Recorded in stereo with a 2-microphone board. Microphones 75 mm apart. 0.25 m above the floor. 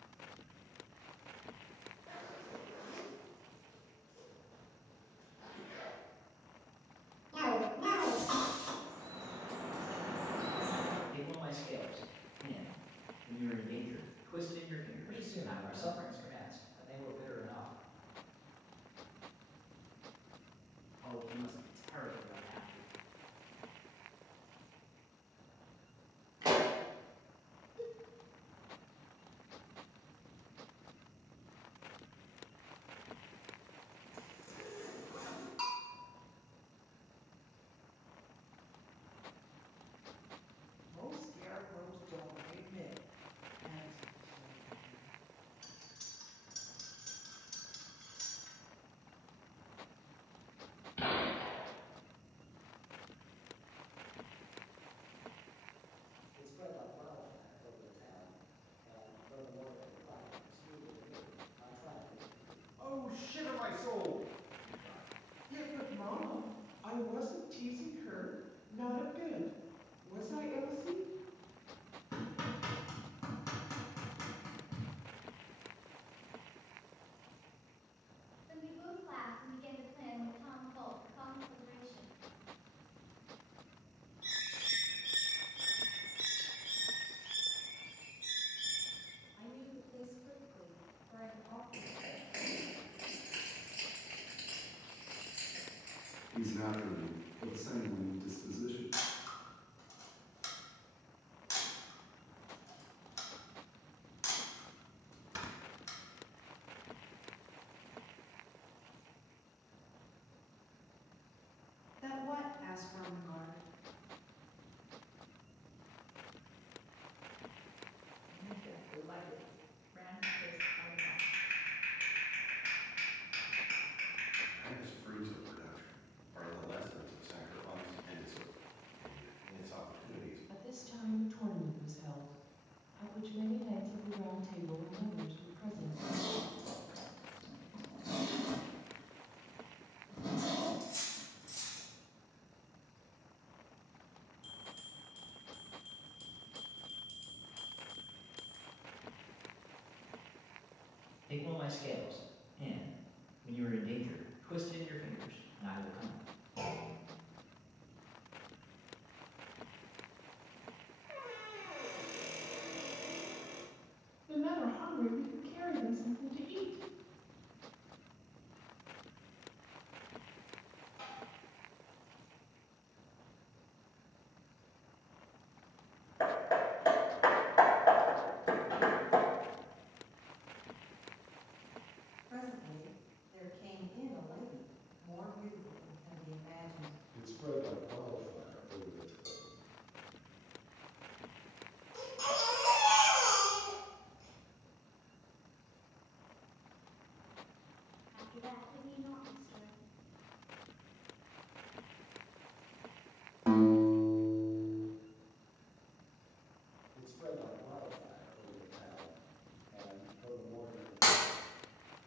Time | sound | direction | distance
2.1 | a zipper | 25° left (ahead or behind) | 1.3 m
7.3 | a cough | 20° left (ahead or behind) | 1.8 m
8.8 | dripping | 55° right (ahead or behind) | 0.8 m
11.1 | a man speaking | 25° left (ahead or behind) | 1.8 m
15.1 | a man speaking | 25° right (ahead or behind) | 1.8 m
21.0 | a man speaking | 15° left (ahead or behind) | 1.9 m
26.4 | a pop | 65° right (ahead or behind) | 0.6 m
27.8 | a cowbell | 15° right (ahead or behind) | 1.6 m
34.1 | a zipper | 45° left (ahead or behind) | 0.6 m
35.6 | a bell | 10° right (ahead or behind) | 0.9 m
40.9 | a woman speaking | 15° right (ahead or behind) | 1.2 m
45.6 | cutlery clinking | 5° left (ahead or behind) | 0.6 m
51.0 | a gunshot | 35° left (ahead or behind) | 0.6 m
56.4 | a man speaking | 30° left (ahead or behind) | 2.0 m
62.8 | a man speaking | 35° right (ahead or behind) | 1.1 m
65.7 | a woman speaking | centre (ahead or behind) | 1.6 m
72.1 | hammering | 50° left (ahead or behind) | 1.7 m
78.5 | a woman speaking | 5° left (ahead or behind) | 1.0 m
84.2 | a bird | 35° right (ahead or behind) | 0.8 m
89.4 | a woman speaking | 40° left (ahead or behind) | 1.2 m
91.7 | crushing | 20° right (ahead or behind) | 1.2 m
96.3 | a man speaking | 30° left (ahead or behind) | 1.7 m
98.9 | a camera shutter | 45° left (ahead or behind) | 0.7 m
105.3 | snoring | 50° right (ahead or behind) | 0.6 m
112.0 | a woman speaking | 35° left (ahead or behind) | 1.2 m
118.3 | a woman speaking | 5° right (ahead or behind) | 0.9 m
120.2 | a clap | 25° right (ahead or behind) | 1.2 m
124.5 | a man speaking | 20° left (ahead or behind) | 1.5 m
130.5 | a woman speaking | 5° left (ahead or behind) | 0.9 m
135.8 | a zipper | 70° left (ahead or behind) | 1.0 m
140.8 | cutlery clinking | 45° left (ahead or behind) | 0.9 m
144.4 | a bell | 20° right (ahead or behind) | 0.8 m
151.3 | a man speaking | 5° right (ahead or behind) | 1.0 m
156.6 | a clunk | 55° left (ahead or behind) | 1.3 m
161.1 | a squeak | 30° right (ahead or behind) | 0.6 m
164.3 | a woman speaking | 20° right (ahead or behind) | 1.3 m
171.0 | tapping | 60° left (ahead or behind) | 1.6 m
176.2 | hammering | 65° left (ahead or behind) | 0.8 m
182.3 | a woman speaking | 25° right (ahead or behind) | 1.4 m
187.1 | a man speaking | centre (ahead or behind) | 0.9 m
189.2 | a cowbell | 45° left (ahead or behind) | 0.7 m
191.9 | a baby crying | 60° left (ahead or behind) | 1.1 m
198.1 | a woman speaking | 15° right (ahead or behind) | 1.1 m
203.5 | a guitar | 35° right (ahead or behind) | 0.5 m
206.9 | a man speaking | 20° left (ahead or behind) | 0.9 m
211.0 | breaking glass | 50° left (ahead or behind) | 1.2 m